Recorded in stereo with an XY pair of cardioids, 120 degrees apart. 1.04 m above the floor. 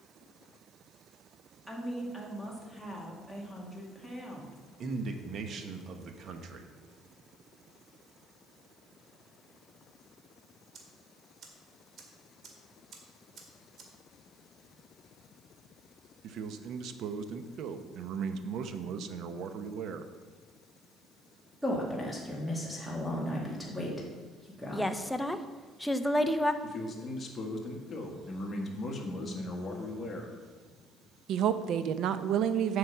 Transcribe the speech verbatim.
I mean, I must have a hundred pounds. Indignation of the country. He feels indisposed and ill and remains motionless in her watery lair. Go up and ask your missus how long I be to wait, he growled. Yes, said I. She is the lady who I... He feels indisposed and ill and remains motionless in her watery lair. He hoped they did not willingly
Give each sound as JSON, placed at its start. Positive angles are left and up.
{"t": 1.7, "sound": "a woman speaking", "azimuth_deg": -5, "distance_m": 2.0}
{"t": 4.8, "sound": "a man speaking", "azimuth_deg": -50, "distance_m": 1.2}
{"t": 10.8, "sound": "ticking", "azimuth_deg": -55, "distance_m": 1.8}
{"t": 16.2, "sound": "a man speaking", "azimuth_deg": -65, "distance_m": 0.8}
{"t": 21.6, "sound": "a woman speaking", "azimuth_deg": 0, "distance_m": 1.9}
{"t": 24.7, "sound": "a woman speaking", "azimuth_deg": 5, "distance_m": 0.7}
{"t": 26.6, "sound": "a man speaking", "azimuth_deg": 35, "distance_m": 1.7}
{"t": 31.3, "sound": "a woman speaking", "azimuth_deg": -65, "distance_m": 0.6}